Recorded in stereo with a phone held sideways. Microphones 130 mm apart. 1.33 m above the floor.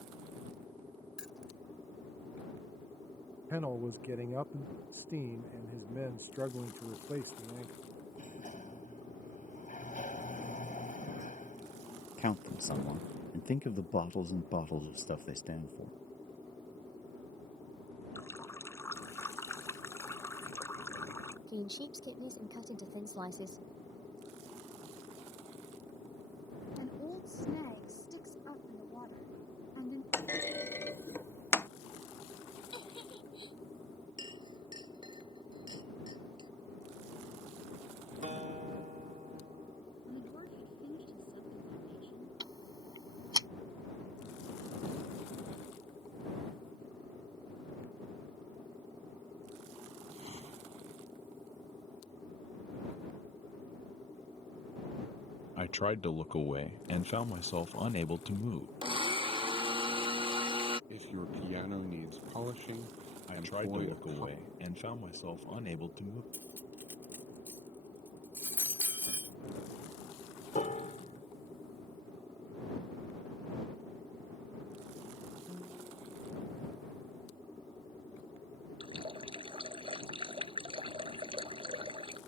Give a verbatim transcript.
Pennell was getting up steam and his men struggling to replace the anchor. Count them, someone, and think of the bottles and bottles of stuff they stand for. Clean sheep's kidneys and cut into thin slices. An old snag sticks up in the water, and then... When the dwarf had finished his supplementation... I tried to look away and found myself unable to move. If your piano needs polishing, I tried to look away and found myself unable to move.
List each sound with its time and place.
1.2 s keys jangling: 5° right (ahead or behind)
3.5 s a man speaking: 15° right (ahead or behind)
8.1 s a sliding door: 80° left
12.2 s a man speaking: 80° left
18.1 s a running tap: 20° left (ahead or behind)
21.5 s a woman speaking: 30° right (ahead or behind)
26.8 s a woman speaking: 30° left (ahead or behind)
30.1 s a clunk: 20° left (ahead or behind)
32.7 s a giggle: 40° left (ahead or behind)
34.2 s a clink: 40° right (ahead or behind)
38.2 s a guitar: 70° right (ahead or behind)
40.1 s a woman speaking: 40° left (ahead or behind)
42.4 s ticking: 35° right (ahead or behind)
50.1 s a whoosh: 55° right (ahead or behind)
55.6 s a man speaking: 55° left (ahead or behind)
58.8 s a blender: 40° right (ahead or behind)
60.9 s a man speaking: 55° right (ahead or behind)
63.3 s a man speaking: 65° left (ahead or behind)
66.3 s cutlery clinking: 15° right (ahead or behind)
70.5 s a piano: 75° left (ahead or behind)
75.5 s a guitar: 30° right (ahead or behind)
78.8 s a running tap: 45° right (ahead or behind)